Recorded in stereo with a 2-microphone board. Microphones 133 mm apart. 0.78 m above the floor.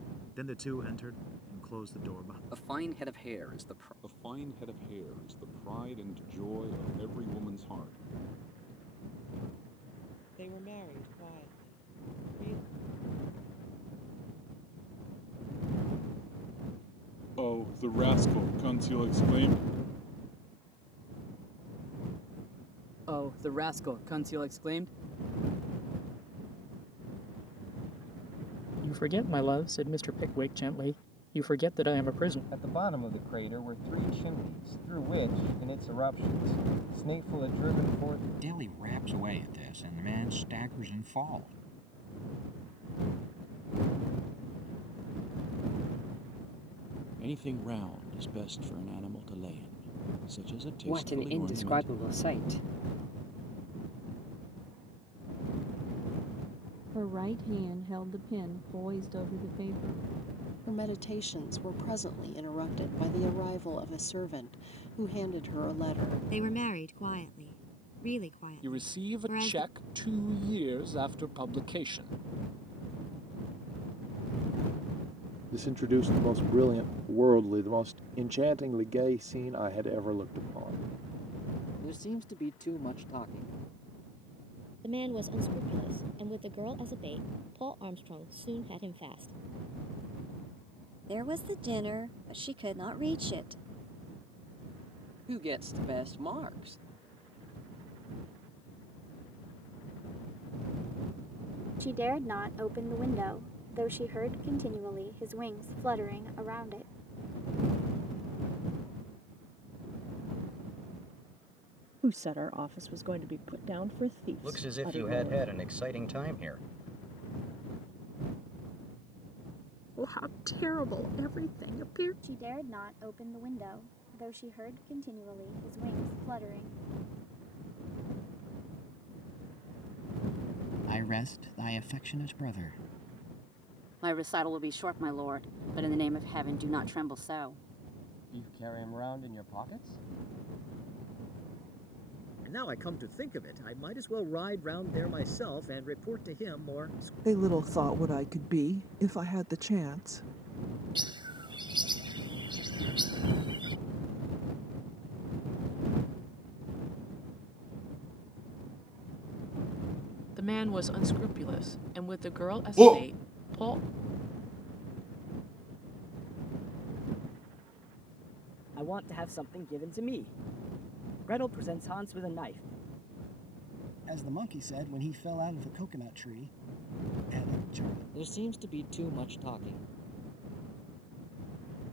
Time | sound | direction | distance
0.4 | a man speaking | 5° left (ahead or behind) | ?
2.5 | a man speaking | centre (ahead or behind) | ?
4.0 | a man speaking | 5° right (ahead or behind) | ?
10.4 | a woman speaking | 70° left (ahead or behind) | ?
17.4 | a man speaking | 50° left (ahead or behind) | ?
23.1 | a man speaking | 25° right (ahead or behind) | ?
28.8 | a man speaking | 30° left (ahead or behind) | ?
32.5 | a man speaking | 45° left (ahead or behind) | ?
38.4 | a man speaking | 70° right (ahead or behind) | ?
47.2 | a man speaking | centre (ahead or behind) | ?
50.9 | a man speaking | 55° left (ahead or behind) | ?
56.9 | a woman speaking | 30° right (ahead or behind) | ?
60.7 | a woman speaking | 50° left (ahead or behind) | ?
66.3 | a woman speaking | 70° left (ahead or behind) | ?
68.6 | a man speaking | 35° right (ahead or behind) | ?
75.5 | a man speaking | 55° right (ahead or behind) | ?
81.8 | a man speaking | 65° left (ahead or behind) | ?
84.8 | a woman speaking | 40° right (ahead or behind) | ?
91.1 | a woman speaking | 40° right (ahead or behind) | ?
95.3 | a woman speaking | 45° right (ahead or behind) | ?
101.8 | a woman speaking | 15° right (ahead or behind) | ?
112.0 | a woman speaking | 60° right (ahead or behind) | ?
114.4 | a man speaking | 10° right (ahead or behind) | ?
120.0 | a woman speaking | 25° left (ahead or behind) | ?
122.2 | a woman speaking | 20° right (ahead or behind) | ?
130.9 | a man speaking | 75° left (ahead or behind) | ?
134.0 | a woman speaking | 30° right (ahead or behind) | ?
138.3 | a man speaking | 35° left (ahead or behind) | ?
142.4 | a man speaking | 20° left (ahead or behind) | ?
147.2 | a woman speaking | 25° right (ahead or behind) | ?
150.9 | a bird | 35° right (ahead or behind) | ?
160.4 | a woman speaking | 5° left (ahead or behind) | ?
162.8 | a shout | 5° right (ahead or behind) | ?
168.8 | a man speaking | 15° left (ahead or behind) | ?
174.1 | a man speaking | 75° right (ahead or behind) | ?
178.1 | a man speaking | 50° left (ahead or behind) | ?